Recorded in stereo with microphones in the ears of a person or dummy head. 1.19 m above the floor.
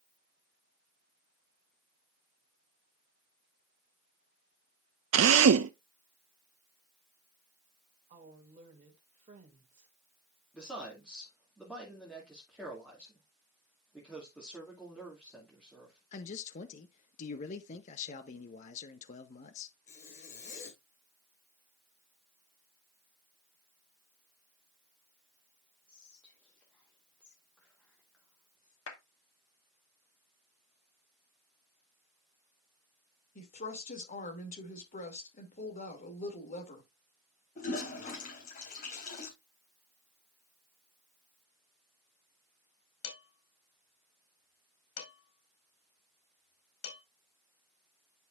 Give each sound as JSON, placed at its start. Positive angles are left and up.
{"t": 5.1, "sound": "a drill", "side_deg": -75, "distance_m": 0.7}
{"t": 8.1, "sound": "a woman speaking", "side_deg": -40, "distance_m": 2.0}
{"t": 10.5, "sound": "a man speaking", "side_deg": 5, "distance_m": 2.0}
{"t": 16.1, "sound": "a man speaking", "side_deg": 40, "distance_m": 0.7}
{"t": 19.9, "sound": "a zipper", "side_deg": 50, "distance_m": 2.5}
{"t": 25.9, "sound": "whispering", "side_deg": 5, "distance_m": 1.6}
{"t": 28.9, "sound": "a clap", "side_deg": 80, "distance_m": 1.8}
{"t": 33.4, "sound": "a woman speaking", "side_deg": 45, "distance_m": 2.5}
{"t": 37.6, "sound": "a toilet flushing", "side_deg": 55, "distance_m": 3.5}
{"t": 43.0, "sound": "dishes clattering", "side_deg": 85, "distance_m": 4.5}